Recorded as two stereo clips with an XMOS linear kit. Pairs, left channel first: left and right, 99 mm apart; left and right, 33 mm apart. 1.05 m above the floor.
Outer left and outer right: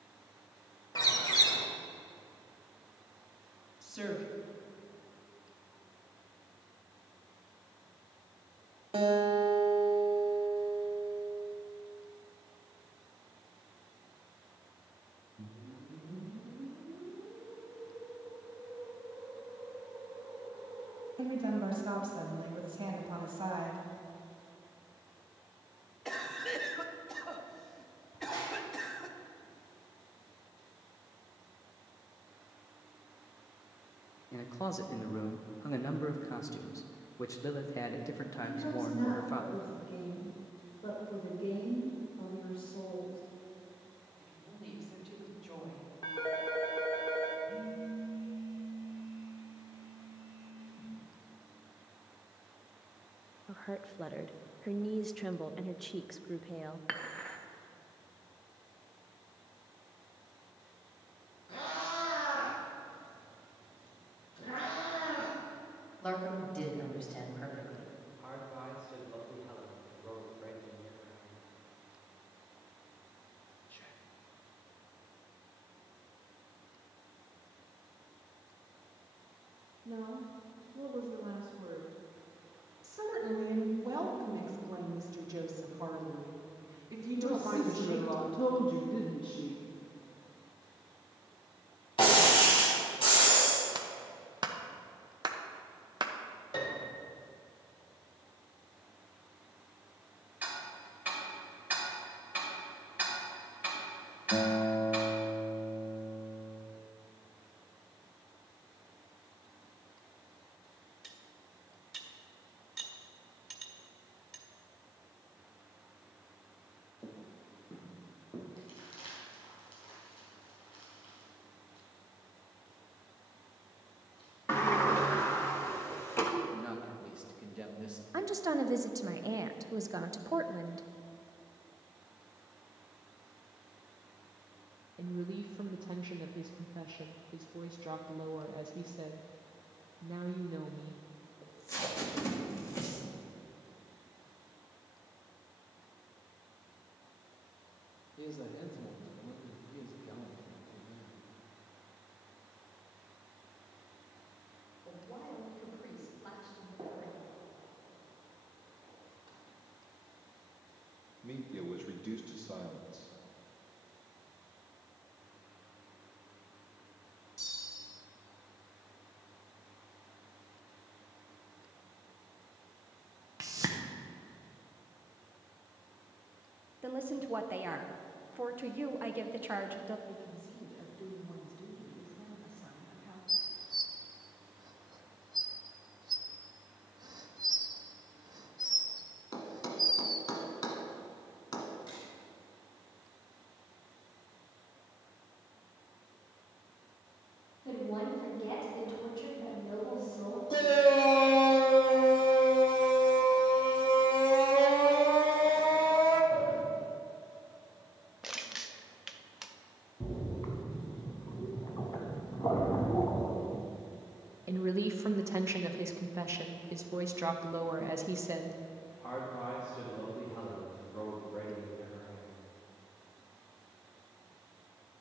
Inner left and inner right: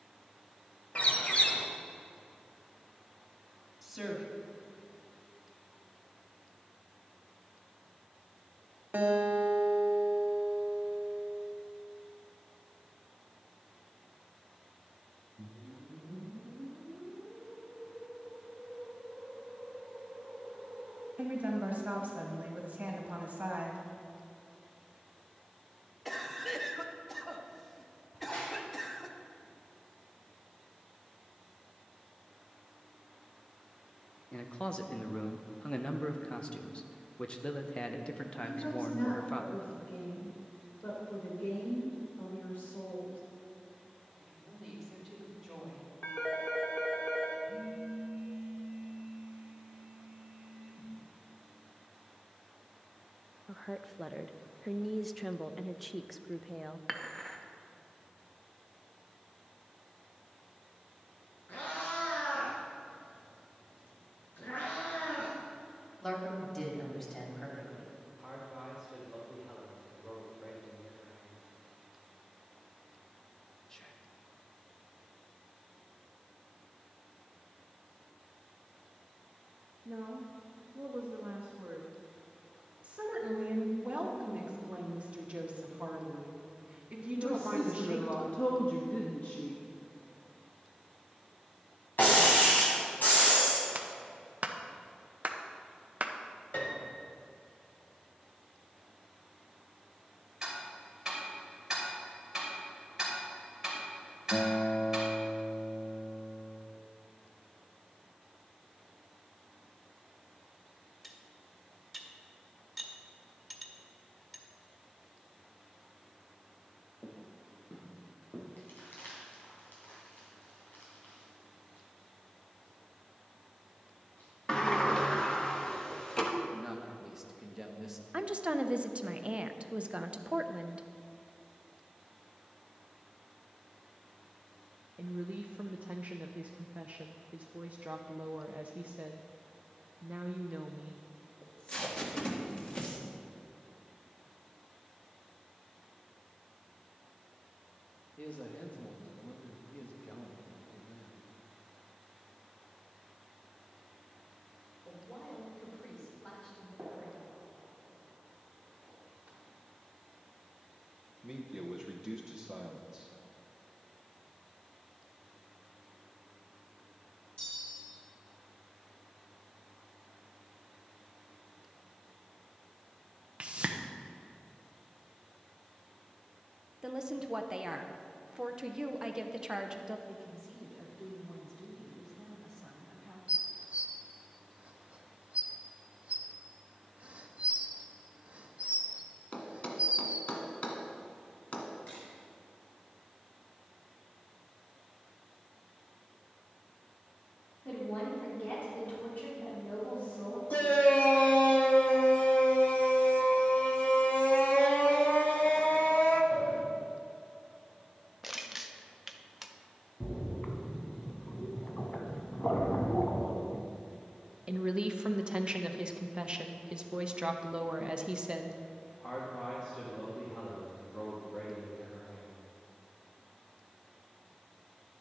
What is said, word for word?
Serve. Henry Dunbar stopped suddenly with his hand upon his side. In a closet in the room hung a number of costumes, which Lilith had at different times worn for her father. For the game, but for the gain of your soul. I can only accept it with joy. Her heart fluttered, her knees trembled, and her cheeks grew pale. Larkham didn't understand perfectly. Hard by stood lovely Helen, in a robe ready to meet her hand. Check. No. What was the last word? Certainly, and welcome, exclaimed Mister Joseph heartily. If you don't mind the Sherlock told you, didn't she? I'm just on a visit to my aunt, who has gone to Portland. In relief from the tension of his confession, his voice dropped lower as he said, "Now you know me." He is a handsome gentleman, and he is gallant enough to marry. A wild caprice flashed into the brain. Methea was reduced to silence. Then listen to what they are. For to you I give the charge of doubly conceited of doing one's duty is now a sign of power. Could one forget the torture of noble souls? In relief from the tension of his confession, his voice dropped lower as he said, "Hard by stood lovely Helen, in a robe ready to meet her hand."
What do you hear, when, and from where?
0.9 s a bird: 45° left (ahead or behind), 1.1 m
3.8 s a woman speaking: 5° right (ahead or behind), 1.9 m
8.9 s a guitar: 80° right, 1.2 m
15.4 s a whoosh: 70° right (ahead or behind), 2.5 m
21.2 s a woman speaking: 65° right (ahead or behind), 1.7 m
26.1 s a cough: 5° left (ahead or behind), 1.1 m
28.1 s a crack: 55° left (ahead or behind), 2.5 m
34.3 s a man speaking: 35° left (ahead or behind), 0.8 m
38.4 s a woman speaking: 80° left, 3 m
44.2 s a woman speaking: centre (ahead or behind), 3.5 m
46.0 s a phone ringing: 60° left (ahead or behind), 1.4 m
47.5 s a phone buzzing: 45° right (ahead or behind), 2.5 m
53.5 s a woman speaking: centre (ahead or behind), 0.5 m
56.9 s dishes clattering: 10° left (ahead or behind), 0.8 m
61.5 s a cat meowing: 75° left (ahead or behind), 3.5 m
66.0 s a woman speaking: 15° left (ahead or behind), 2.5 m
68.2 s a man speaking: centre (ahead or behind), 1.7 m
73.7 s whispering: 20° left (ahead or behind), 0.9 m
79.8 s a woman speaking: 80° right, 1.2 m
82.8 s a woman speaking: 40° right (ahead or behind), 1.8 m
87.2 s a woman speaking: 60° left (ahead or behind), 0.9 m
92.0 s breaking glass: 80° left, 4.5 m
93.8 s a clap: 55° right (ahead or behind), 0.8 m
96.5 s a piano: 60° left (ahead or behind), 2 m
100.4 s ticking: 20° right (ahead or behind), 2.5 m
104.3 s a guitar: 70° left (ahead or behind), 0.8 m
111.0 s cutlery clinking: 5° left (ahead or behind), 1.8 m
117.0 s footsteps: 20° left (ahead or behind), 3 m; by 118.5 s 30° left (ahead or behind), 3.5 m
118.6 s crumpling: 75° left (ahead or behind), 3.5 m
124.5 s a sliding door: 25° left (ahead or behind), 1.1 m
126.5 s a man speaking: 10° right (ahead or behind), 1.1 m
128.1 s a woman speaking: 40° right (ahead or behind), 0.6 m
135.0 s a woman speaking: 60° right (ahead or behind), 0.5 m
141.4 s tape being pulled: 35° left (ahead or behind), 1.7 m
148.2 s a man speaking: 55° left (ahead or behind), 1.4 m
154.8 s a woman speaking: 45° left (ahead or behind), 3 m
156.8 s a gunshot: 70° right (ahead or behind), 3 m
161.2 s a man speaking: 15° right (ahead or behind), 0.9 m
167.4 s a bell: 35° left (ahead or behind), 2 m
173.4 s a whoosh: 40° right (ahead or behind), 0.8 m
176.8 s a woman speaking: 20° right (ahead or behind), 0.7 m
180.1 s a woman speaking: 10° left (ahead or behind), 2.5 m
183.3 s dishes clattering: 45° right (ahead or behind), 0.9 m
189.3 s a thud: 45° left (ahead or behind), 1.3 m
191.9 s a camera shutter: 60° left (ahead or behind), 4 m
197.7 s a woman speaking: 55° left (ahead or behind), 3.5 m
200.5 s a shout: 60° left (ahead or behind), 1.6 m
206.3 s a sliding door: 80° left, 2 m
208.2 s crushing: 5° right (ahead or behind), 0.6 m
210.0 s a splash: 50° left (ahead or behind), 1.3 m
214.5 s a woman speaking: 30° right (ahead or behind), 0.8 m
219.0 s a man speaking: 45° left (ahead or behind), 2 m